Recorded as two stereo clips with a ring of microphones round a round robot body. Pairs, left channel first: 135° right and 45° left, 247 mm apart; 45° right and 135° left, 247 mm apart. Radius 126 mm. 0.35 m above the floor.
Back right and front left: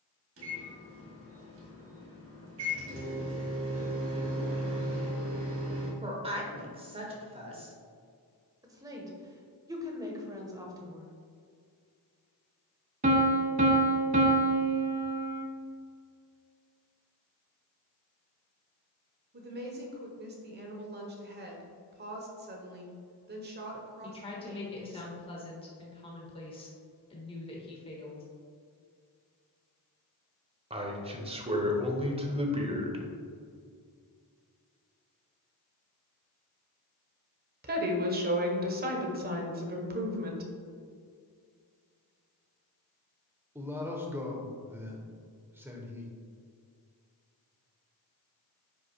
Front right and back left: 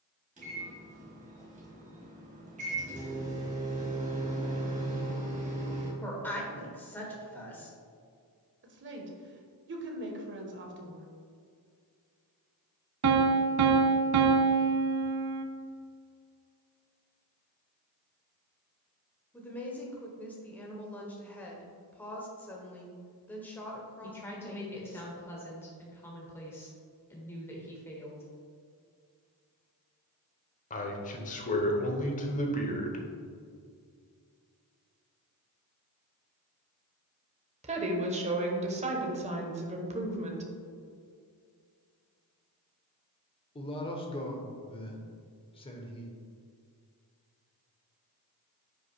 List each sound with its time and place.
0.4 s a microwave: 75° left, 1.8 m
6.0 s a woman speaking: 25° left, 1.4 m
8.6 s a woman speaking: 115° left, 1.3 m
13.0 s a piano: 110° left, 0.6 m
19.3 s a woman speaking: 35° left, 1.0 m
24.0 s a woman speaking: 110° right, 1.3 m
30.7 s a man speaking: 5° right, 1.0 m
37.6 s a woman speaking: 80° left, 1.1 m
43.5 s a man speaking: 20° right, 1.0 m